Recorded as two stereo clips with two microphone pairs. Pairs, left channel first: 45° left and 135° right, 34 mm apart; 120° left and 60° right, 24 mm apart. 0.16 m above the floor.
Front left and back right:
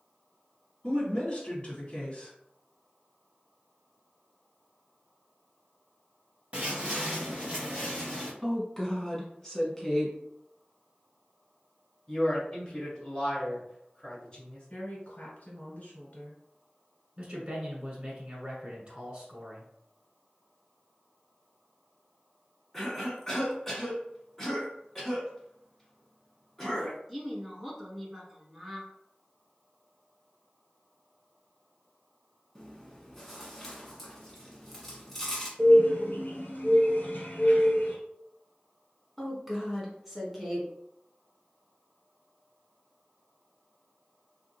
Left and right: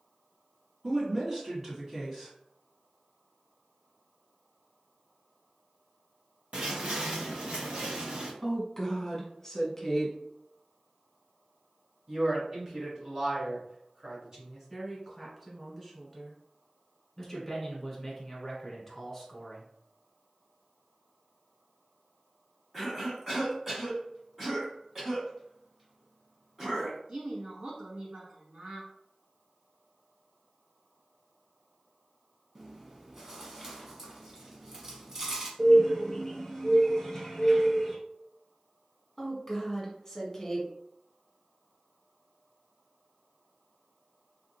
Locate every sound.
0.8 s a woman speaking: 5° right, 2.0 m
6.5 s footsteps: 75° right, 1.0 m; by 8.3 s 55° right, 2.0 m
8.4 s a woman speaking: 90° left, 1.1 m
12.1 s a man speaking: 10° right, 1.5 m
14.7 s a woman speaking: 25° left, 1.5 m
17.2 s a man speaking: 150° right, 1.4 m
22.7 s a cough: 25° right, 1.4 m
27.1 s a woman speaking: 60° right, 1.4 m
32.5 s chewing: 20° right, 0.9 m
35.6 s a bird: 50° left, 1.4 m
39.2 s a woman speaking: 150° left, 1.2 m